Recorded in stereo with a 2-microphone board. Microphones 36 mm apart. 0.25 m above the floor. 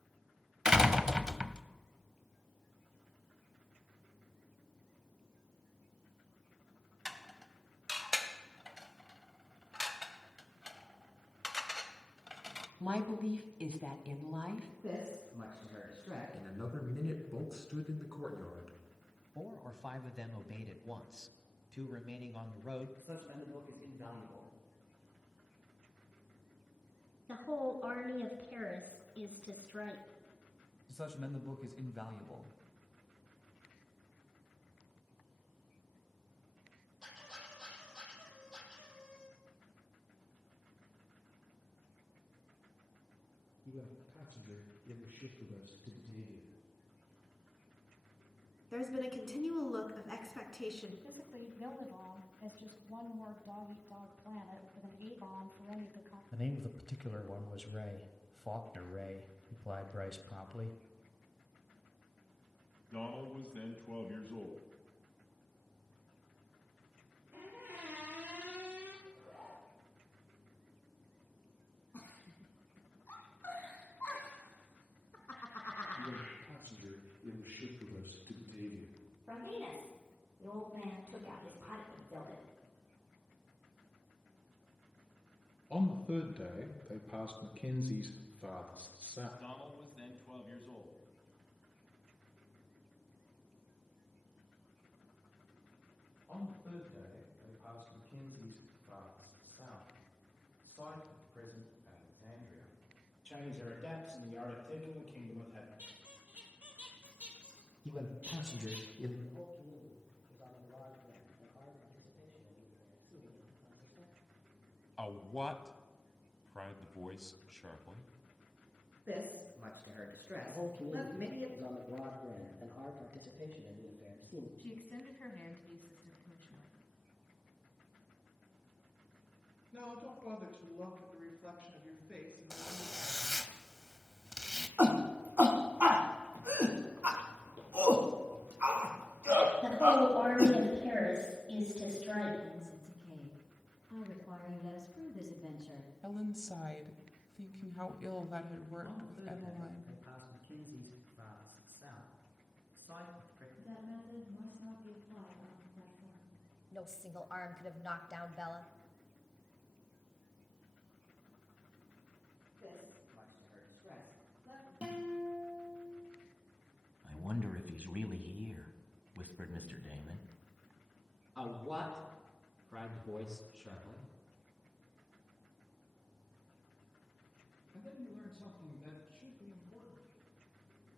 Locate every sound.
0.7 s a door slam: 20° right (ahead or behind), 0.7 m
7.0 s dishes clattering: 10° left (ahead or behind), 0.6 m
12.8 s a woman speaking: 30° right (ahead or behind), 1.4 m
14.8 s a man speaking: 35° right (ahead or behind), 3 m
16.3 s a man speaking: 10° left (ahead or behind), 3 m
19.4 s a man speaking: 15° right (ahead or behind), 1.2 m
23.0 s a man speaking: 70° right (ahead or behind), 5.5 m
27.3 s a woman speaking: 35° right (ahead or behind), 2.0 m
30.9 s a man speaking: 5° right (ahead or behind), 1.0 m
37.0 s a squeak: 15° right (ahead or behind), 6 m
43.6 s a man speaking: 55° right (ahead or behind), 3.5 m
48.7 s a woman speaking: 10° left (ahead or behind), 2.5 m
51.0 s a woman speaking: 45° right (ahead or behind), 2 m
56.3 s a man speaking: 10° left (ahead or behind), 1.0 m
62.9 s a man speaking: 25° left (ahead or behind), 1.4 m
67.3 s a squeak: 60° right (ahead or behind), 3.5 m
69.0 s a zipper: 15° right (ahead or behind), 7.5 m
71.9 s a giggle: 50° left (ahead or behind), 3.5 m
76.0 s a man speaking: 70° right (ahead or behind), 5.5 m
79.3 s a woman speaking: 50° right (ahead or behind), 9.5 m
85.7 s a man speaking: 30° right (ahead or behind), 3.5 m
89.4 s a man speaking: 30° left (ahead or behind), 2 m
96.3 s a man speaking: 50° right (ahead or behind), 8 m
103.2 s a man speaking: 15° left (ahead or behind), 6.5 m
105.8 s a squeak: 40° right (ahead or behind), 3 m
107.8 s a man speaking: 10° right (ahead or behind), 1.9 m
109.3 s a man speaking: 30° right (ahead or behind), 7.5 m
115.0 s a man speaking: 15° left (ahead or behind), 1.2 m
119.1 s a man speaking: 50° right (ahead or behind), 4 m
120.5 s a man speaking: 60° right (ahead or behind), 5 m
124.6 s a woman speaking: 45° left (ahead or behind), 2 m
129.7 s a woman speaking: 30° right (ahead or behind), 4.5 m
132.5 s a zipper: 5° right (ahead or behind), 0.9 m
134.8 s a shout: 55° right (ahead or behind), 1.9 m
139.6 s a woman speaking: 20° left (ahead or behind), 8 m
142.4 s a woman speaking: 10° right (ahead or behind), 2.5 m
146.0 s a woman speaking: 5° right (ahead or behind), 1.0 m
148.8 s a man speaking: 65° right (ahead or behind), 4 m
153.6 s a woman speaking: 50° right (ahead or behind), 4.5 m
156.7 s a woman speaking: 15° left (ahead or behind), 1.0 m
162.6 s a man speaking: 60° right (ahead or behind), 10 m
164.8 s a guitar: 35° right (ahead or behind), 4.5 m
167.0 s a man speaking: 35° right (ahead or behind), 1.4 m
171.3 s a man speaking: 15° right (ahead or behind), 3 m
177.7 s a man speaking: 5° left (ahead or behind), 6 m